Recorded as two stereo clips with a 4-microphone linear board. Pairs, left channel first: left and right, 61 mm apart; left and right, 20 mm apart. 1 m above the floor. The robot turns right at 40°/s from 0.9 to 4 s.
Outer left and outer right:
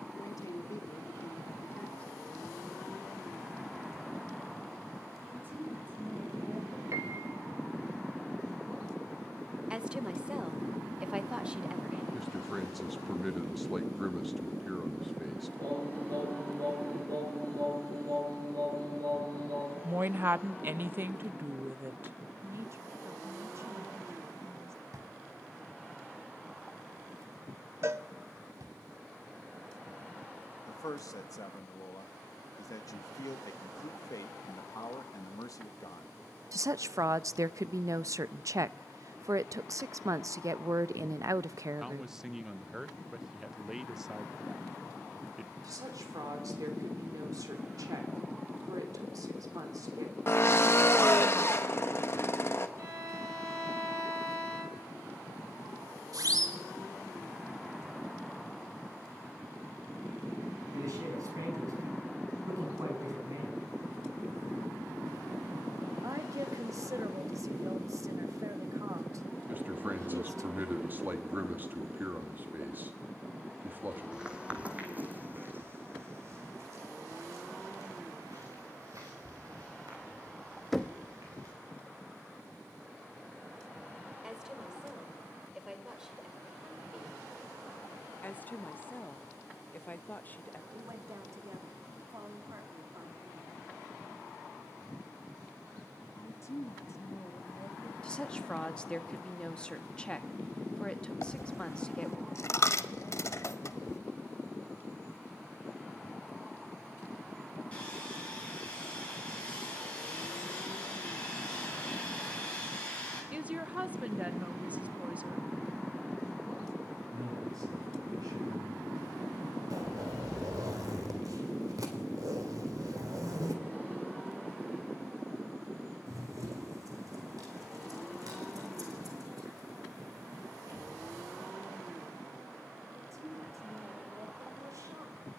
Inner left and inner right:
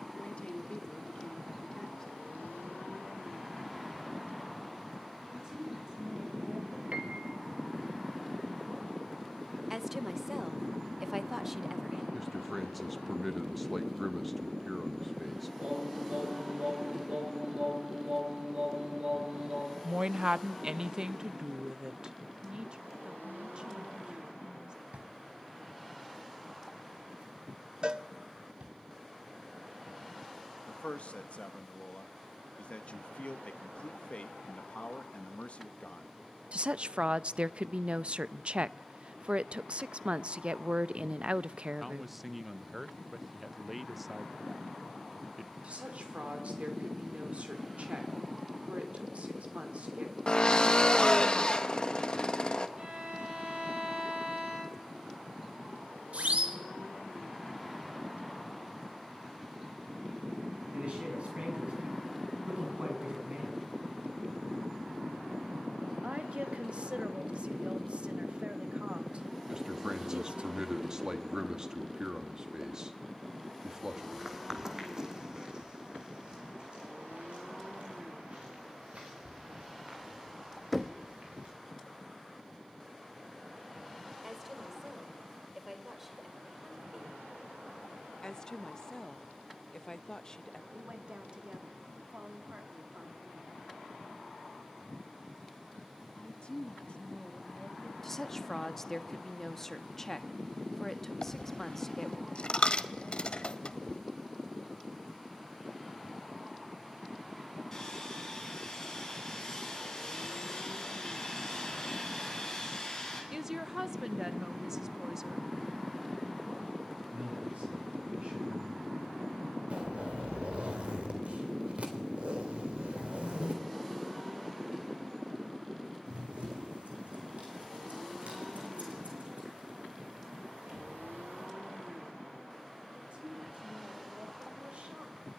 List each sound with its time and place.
0.2 s a man speaking: 115° left, 2.5 m; by 2.1 s 165° left, 2.5 m
5.2 s a woman speaking: 35° right (ahead or behind), 6.5 m
6.9 s a piano: 55° right (ahead or behind), 2.5 m
9.7 s a woman speaking: 15° right (ahead or behind), 1.1 m
12.1 s a man speaking: centre (ahead or behind), 0.7 m
15.6 s singing: 75° right (ahead or behind), 7 m
19.8 s a woman speaking: 35° right (ahead or behind), 0.6 m
22.4 s a woman speaking: 50° right (ahead or behind), 1.2 m
24.9 s a drawer: 65° right (ahead or behind), 1.9 m
27.8 s a cowbell: 45° right (ahead or behind), 0.8 m
30.7 s a man speaking: 70° left (ahead or behind), 1.2 m
36.5 s a woman speaking: 60° right (ahead or behind), 0.6 m
41.8 s a man speaking: 10° right (ahead or behind), 0.5 m
45.6 s a woman speaking: 75° right (ahead or behind), 3.5 m
50.3 s a drill: 45° left (ahead or behind), 1.6 m
52.8 s a violin: 60° right (ahead or behind), 5 m
56.1 s a siren: 80° right, 3 m
60.7 s a man speaking: 60° right (ahead or behind), 8 m
66.0 s a woman speaking: 65° right (ahead or behind), 1.4 m
69.5 s a man speaking: 35° right (ahead or behind), 2 m
74.1 s footsteps: 10° right (ahead or behind), 3 m; by 81.5 s 65° right (ahead or behind), 9 m
80.7 s knocking: centre (ahead or behind), 0.7 m
84.2 s a woman speaking: 15° right (ahead or behind), 4.5 m
88.2 s a woman speaking: 30° left (ahead or behind), 0.7 m
90.7 s a woman speaking: 55° right (ahead or behind), 2.5 m
96.2 s a woman speaking: 50° left (ahead or behind), 1.7 m
98.0 s a woman speaking: 15° left (ahead or behind), 1.2 m
101.2 s a dropped coin: 55° left (ahead or behind), 1.1 m
107.7 s sawing: 20° left (ahead or behind), 9 m
113.3 s a woman speaking: 20° right (ahead or behind), 0.6 m
117.1 s a man speaking: 75° right (ahead or behind), 8 m
119.7 s a zipper: 75° right (ahead or behind), 3.5 m
126.1 s running footsteps: 60° right (ahead or behind), 4 m; by 131.5 s 80° right, 5.5 m
132.9 s a woman speaking: 60° right (ahead or behind), 4.5 m